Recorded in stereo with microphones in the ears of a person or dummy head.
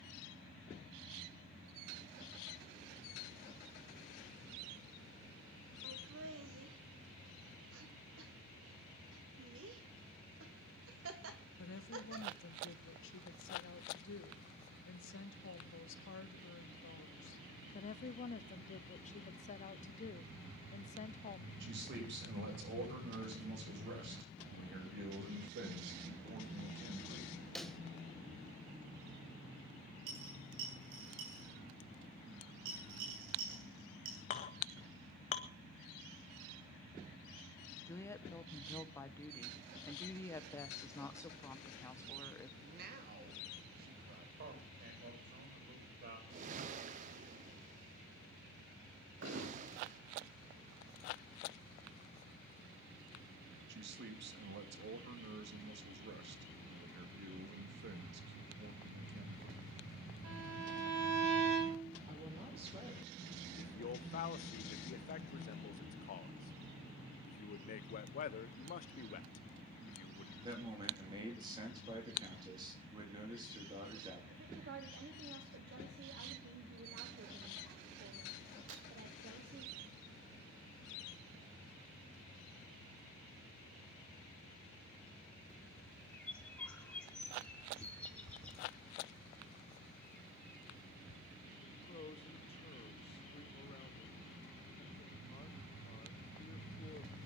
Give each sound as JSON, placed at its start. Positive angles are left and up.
{"t": 5.8, "sound": "laughter", "side_deg": -85, "distance_m": 2.5}
{"t": 11.6, "sound": "a woman speaking", "side_deg": 75, "distance_m": 2.0}
{"t": 17.7, "sound": "a woman speaking", "side_deg": 40, "distance_m": 0.7}
{"t": 21.6, "sound": "a man speaking", "side_deg": -70, "distance_m": 9.0}
{"t": 27.6, "sound": "a pop", "side_deg": 0, "distance_m": 1.7}
{"t": 30.1, "sound": "a dropped coin", "side_deg": -80, "distance_m": 7.5}
{"t": 34.3, "sound": "a clink", "side_deg": 45, "distance_m": 1.4}
{"t": 37.9, "sound": "a woman speaking", "side_deg": 15, "distance_m": 1.1}
{"t": 42.6, "sound": "a man speaking", "side_deg": -60, "distance_m": 3.0}
{"t": 44.4, "sound": "a man speaking", "side_deg": -55, "distance_m": 8.5}
{"t": 46.3, "sound": "a whoosh", "side_deg": -45, "distance_m": 1.0}
{"t": 49.2, "sound": "a thud", "side_deg": -60, "distance_m": 7.5}
{"t": 53.7, "sound": "a man speaking", "side_deg": -70, "distance_m": 2.0}
{"t": 60.2, "sound": "a violin", "side_deg": -85, "distance_m": 6.5}
{"t": 62.0, "sound": "a woman speaking", "side_deg": -35, "distance_m": 6.5}
{"t": 63.5, "sound": "a man speaking", "side_deg": 45, "distance_m": 0.7}
{"t": 70.4, "sound": "a man speaking", "side_deg": -25, "distance_m": 3.5}
{"t": 74.3, "sound": "a woman speaking", "side_deg": -55, "distance_m": 2.5}
{"t": 78.7, "sound": "tearing paper", "side_deg": -75, "distance_m": 2.0}
{"t": 85.5, "sound": "a bird", "side_deg": 10, "distance_m": 2.0}
{"t": 91.6, "sound": "a man speaking", "side_deg": 30, "distance_m": 1.0}